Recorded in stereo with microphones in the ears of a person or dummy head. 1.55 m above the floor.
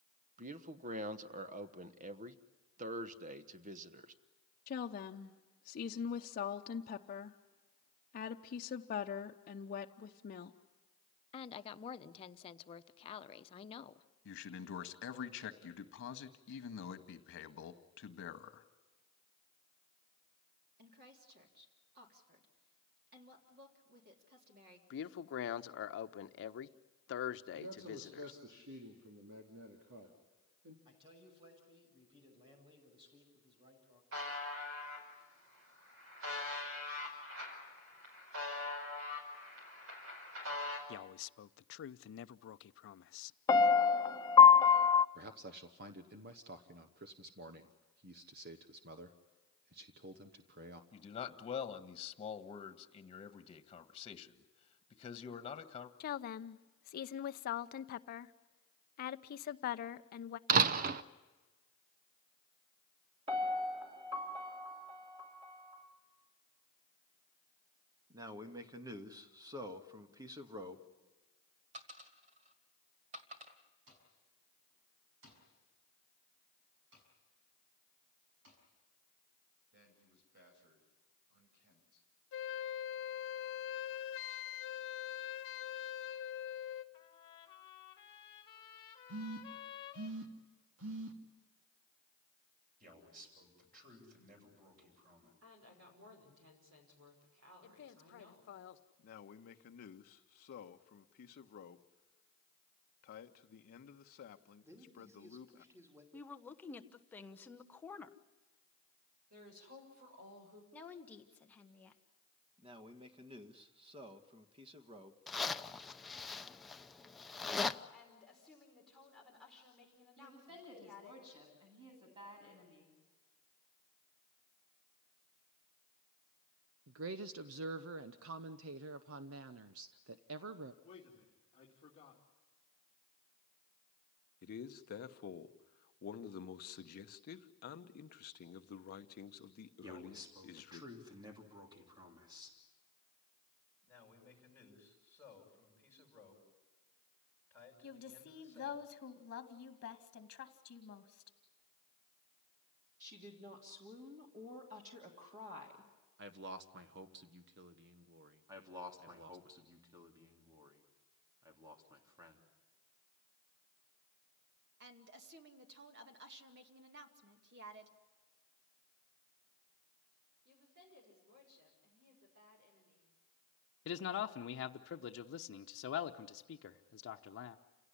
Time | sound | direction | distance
0.4 | a man speaking | 45° right (ahead or behind) | 1.0 m
4.7 | a woman speaking | 45° left (ahead or behind) | 0.8 m
11.3 | a woman speaking | 30° left (ahead or behind) | 0.9 m
14.2 | a man speaking | 70° left (ahead or behind) | 1.6 m
20.8 | a woman speaking | 55° right (ahead or behind) | 3.5 m
24.9 | a man speaking | 75° left (ahead or behind) | 1.0 m
27.6 | a man speaking | 70° right (ahead or behind) | 2.5 m
30.9 | a man speaking | 25° right (ahead or behind) | 6.5 m
34.1 | a buzzer | 85° right | 5 m
40.9 | a man speaking | 70° left (ahead or behind) | 0.7 m
43.5 | a piano | 20° left (ahead or behind) | 0.9 m
45.1 | a man speaking | 60° right (ahead or behind) | 1.1 m
50.9 | a man speaking | 30° left (ahead or behind) | 1.3 m
56.0 | a woman speaking | 55° left (ahead or behind) | 0.8 m
60.5 | a door slam | 50° right (ahead or behind) | 0.6 m
63.3 | a piano | 30° right (ahead or behind) | 3 m
68.1 | a man speaking | 20° right (ahead or behind) | 1.5 m
71.7 | a dropped coin | 45° right (ahead or behind) | 1.8 m
73.9 | an alarm clock | 75° right (ahead or behind) | 6.5 m
79.7 | a man speaking | 55° right (ahead or behind) | 6.5 m
82.3 | a flute | 70° left (ahead or behind) | 1.1 m
86.9 | a trumpet | 30° left (ahead or behind) | 5.5 m
89.1 | a phone buzzing | 80° right | 1.8 m
92.8 | a man speaking | 50° right (ahead or behind) | 8.5 m
95.4 | a woman speaking | 80° right | 6 m
97.6 | a man speaking | 70° left (ahead or behind) | 1.4 m
99.0 | a man speaking | 55° left (ahead or behind) | 1.2 m
104.6 | a man speaking | 15° right (ahead or behind) | 2.5 m
106.1 | a woman speaking | 10° left (ahead or behind) | 1.1 m
109.3 | a woman speaking | 50° right (ahead or behind) | 6 m
110.7 | a woman speaking | 10° left (ahead or behind) | 1.7 m
112.6 | a man speaking | 30° right (ahead or behind) | 1.4 m
115.3 | a zipper | centre (ahead or behind) | 0.7 m
117.9 | a woman speaking | centre (ahead or behind) | 4.5 m
120.2 | a woman speaking | 25° right (ahead or behind) | 9.5 m
126.9 | a woman speaking | 80° right | 0.7 m
130.8 | a man speaking | 35° left (ahead or behind) | 3 m
134.4 | a man speaking | 55° left (ahead or behind) | 1.0 m
139.8 | a man speaking | 20° right (ahead or behind) | 3 m
143.8 | a man speaking | 15° left (ahead or behind) | 6 m
147.8 | a woman speaking | 60° left (ahead or behind) | 2 m
153.0 | a woman speaking | 45° right (ahead or behind) | 2.5 m
156.2 | a man speaking | 65° right (ahead or behind) | 1.6 m
158.5 | a man speaking | 20° right (ahead or behind) | 3 m
164.8 | a woman speaking | 65° right (ahead or behind) | 2 m
170.4 | a woman speaking | 60° right (ahead or behind) | 6 m
173.8 | a man speaking | 75° left (ahead or behind) | 0.9 m